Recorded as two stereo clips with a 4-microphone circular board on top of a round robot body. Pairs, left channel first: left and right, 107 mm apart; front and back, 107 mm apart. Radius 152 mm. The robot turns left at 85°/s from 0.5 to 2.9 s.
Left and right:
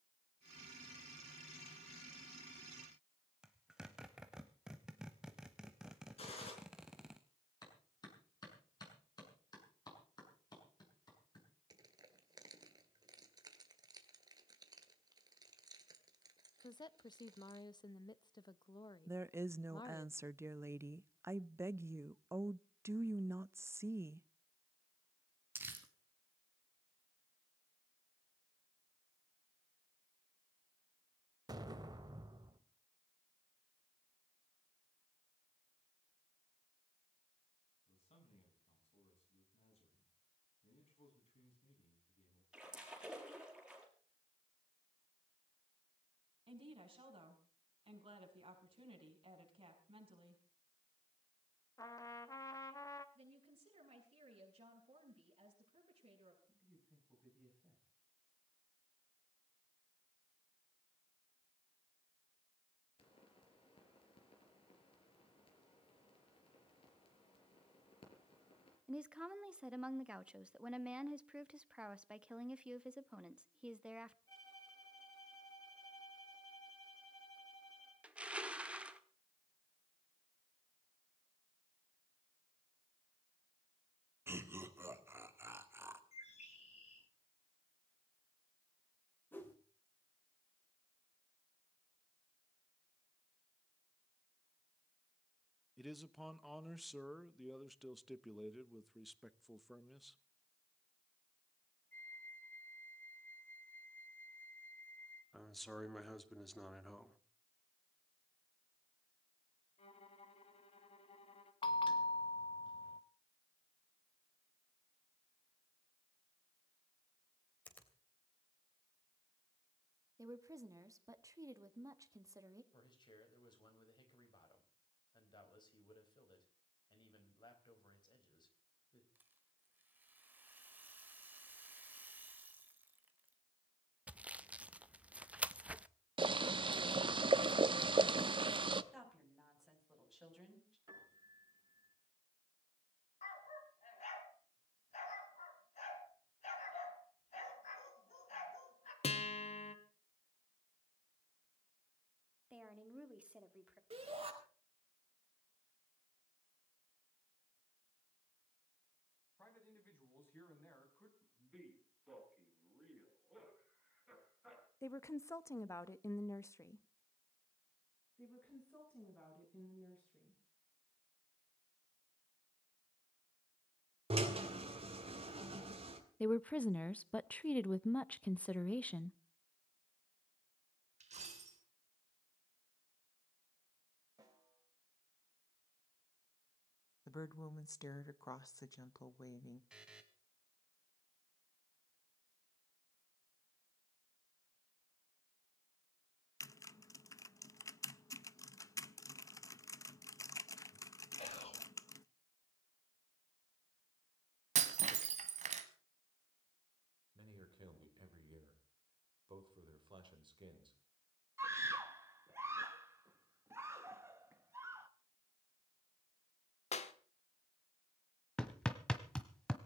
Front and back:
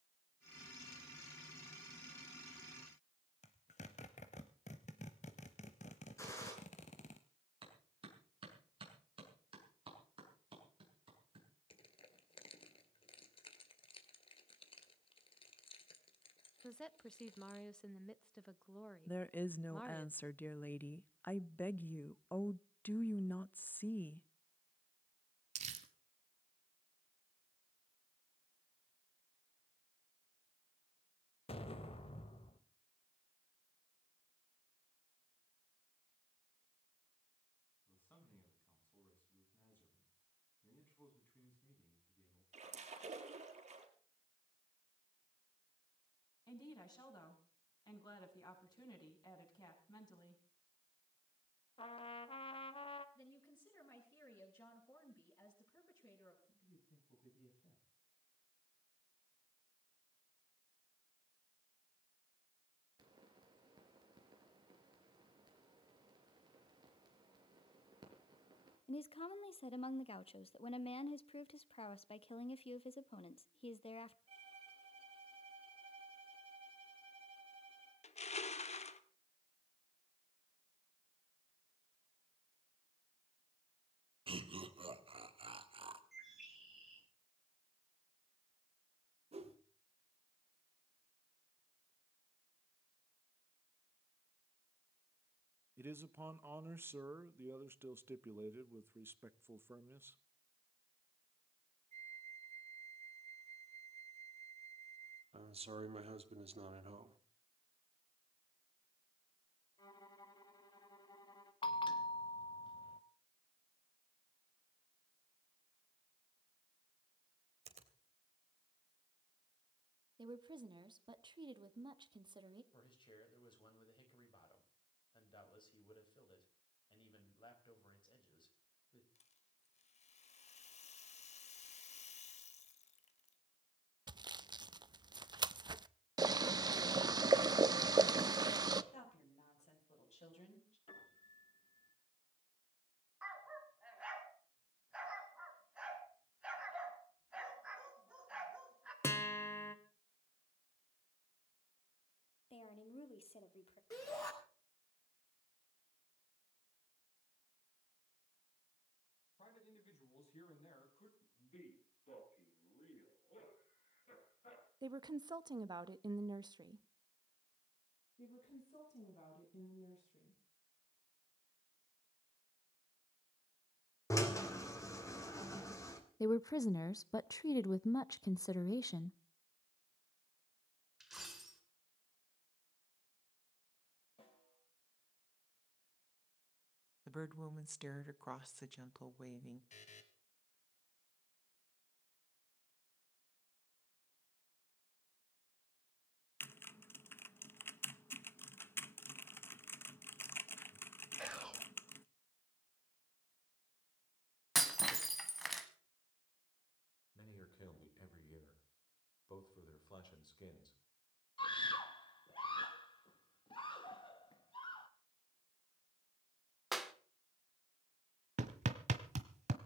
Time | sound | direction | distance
3.4 | a zipper | 10° right | 0.5 m
6.2 | a gunshot | 60° left | 6 m
7.6 | a clap | 140° left | 6.5 m
11.7 | crushing | 40° right | 2.0 m
16.6 | a woman speaking | 80° left | 0.9 m
19.1 | a woman speaking | 55° right | 0.6 m
25.6 | crumpling | 160° right | 1.2 m
31.5 | an explosion | 35° right | 1.2 m
37.9 | a man speaking | 70° left | 8.5 m
42.5 | a splash | 175° right | 4.5 m
46.5 | a woman speaking | 55° right | 6.5 m
51.8 | a trumpet | 30° left | 1.4 m
53.1 | a woman speaking | 55° right | 7 m
56.5 | a man speaking | straight ahead | 6.5 m
63.0 | a pop | 125° left | 4.5 m
68.9 | a woman speaking | 10° right | 0.9 m
74.3 | a violin | 145° left | 9.5 m
78.0 | crushing | 10° right | 1.2 m
84.3 | laughter | 155° right | 2.5 m
86.1 | a bird | 90° left | 8.5 m
89.3 | a whoosh | 160° left | 3.5 m
95.8 | a man speaking | straight behind | 1.1 m
101.9 | a flute | 165° left | 0.7 m
105.3 | a man speaking | straight behind | 2 m
109.8 | a violin | 55° left | 1.1 m
111.6 | a bell | 45° left | 0.6 m
117.7 | a finger snap | 165° left | 3 m
120.2 | a woman speaking | 145° right | 1.8 m
122.7 | a man speaking | 45° left | 4 m
129.2 | a rattle | 15° right | 1.2 m
134.1 | sawing | 165° right | 0.8 m
136.2 | boiling | 130° right | 0.9 m
138.9 | a woman speaking | 5° right | 6.5 m
140.9 | a piano | 35° right | 7 m
143.2 | a dog barking | 100° left | 2.5 m
149.0 | a guitar | 65° left | 1.4 m
152.5 | a woman speaking | 15° right | 2 m
153.9 | a shout | 60° right | 5 m
159.4 | a man speaking | 15° left | 6 m
161.2 | a man speaking | 5° right | 6.5 m
164.8 | a woman speaking | 145° left | 1.0 m
168.2 | a woman speaking | 10° left | 9.5 m
174.1 | a drill | 60° right | 3 m
176.2 | a woman speaking | 20° left | 0.6 m
181.0 | a dropped coin | 90° right | 4 m
184.2 | a snare drum | 35° right | 4 m
187.1 | a woman speaking | 85° left | 1.2 m
189.7 | a buzzer | 10° right | 1.2 m
196.4 | typing on a keyboard | 55° left | 0.6 m
201.2 | whispering | 95° left | 1.3 m
204.6 | breaking glass | 90° right | 1.2 m
207.2 | a man speaking | 50° right | 3 m
211.4 | a scream | 30° right | 1.0 m
216.7 | a clap | 90° left | 1.5 m
218.4 | hammering | 170° left | 1.2 m